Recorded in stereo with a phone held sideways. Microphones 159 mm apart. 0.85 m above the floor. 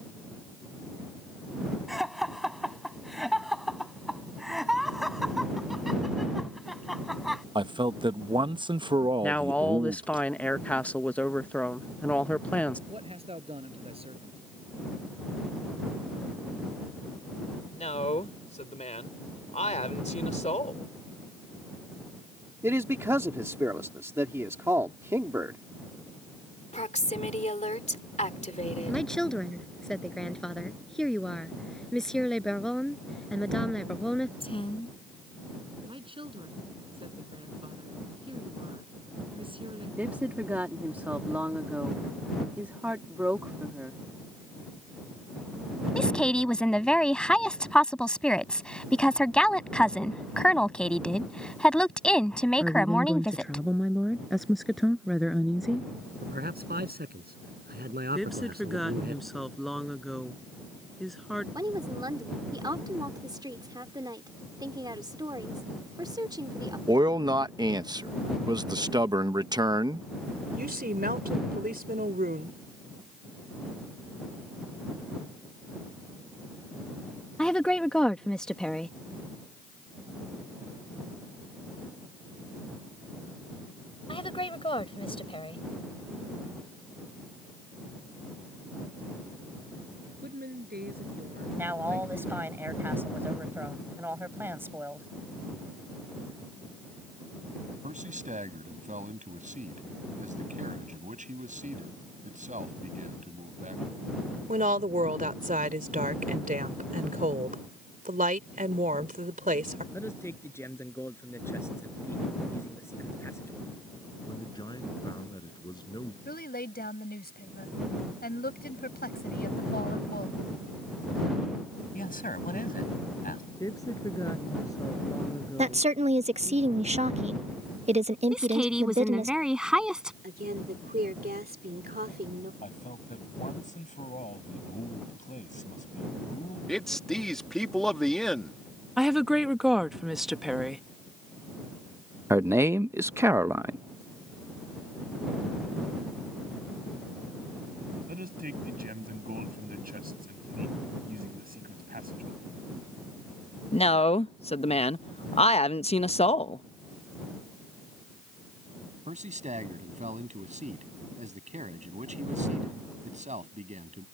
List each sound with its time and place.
1.9 s laughter: centre (ahead or behind)
7.5 s a man speaking: 30° right (ahead or behind)
9.2 s a woman speaking: 10° left (ahead or behind)
12.9 s a man speaking: 35° right (ahead or behind)
17.7 s a man speaking: 45° left (ahead or behind)
22.6 s a man speaking: 15° right (ahead or behind)
26.7 s a woman speaking: 45° left (ahead or behind)
28.9 s a woman speaking: 5° left (ahead or behind)
34.4 s a woman speaking: 35° left (ahead or behind)
35.8 s a woman speaking: 35° right (ahead or behind)
40.0 s a woman speaking: 10° right (ahead or behind)
46.0 s a woman speaking: 5° left (ahead or behind)
52.6 s a woman speaking: centre (ahead or behind)
56.2 s a man speaking: 85° right
58.1 s a woman speaking: centre (ahead or behind)
61.5 s a woman speaking: 25° right (ahead or behind)
66.9 s a man speaking: 25° right (ahead or behind)
70.5 s a woman speaking: 70° right (ahead or behind)
77.4 s a woman speaking: 5° left (ahead or behind)
84.1 s a woman speaking: 35° left (ahead or behind)
90.2 s a woman speaking: 80° right
91.6 s a woman speaking: 15° right (ahead or behind)
97.8 s a man speaking: 55° right (ahead or behind)
104.5 s a woman speaking: 60° right (ahead or behind)
109.9 s a man speaking: 15° left (ahead or behind)
114.2 s a man speaking: 25° left (ahead or behind)
116.2 s a woman speaking: 80° left
121.9 s a man speaking: 65° left (ahead or behind)
123.6 s a woman speaking: 20° left (ahead or behind)
125.6 s a woman speaking: 45° right (ahead or behind)
128.3 s a woman speaking: 5° right (ahead or behind)
130.2 s a woman speaking: 75° right (ahead or behind)
132.6 s a man speaking: 55° left (ahead or behind)
136.7 s a man speaking: 5° left (ahead or behind)
139.0 s a woman speaking: centre (ahead or behind)
142.3 s a man speaking: 15° right (ahead or behind)
148.1 s a man speaking: 70° right (ahead or behind)
153.7 s a man speaking: 40° left (ahead or behind)
159.1 s a man speaking: 50° right (ahead or behind)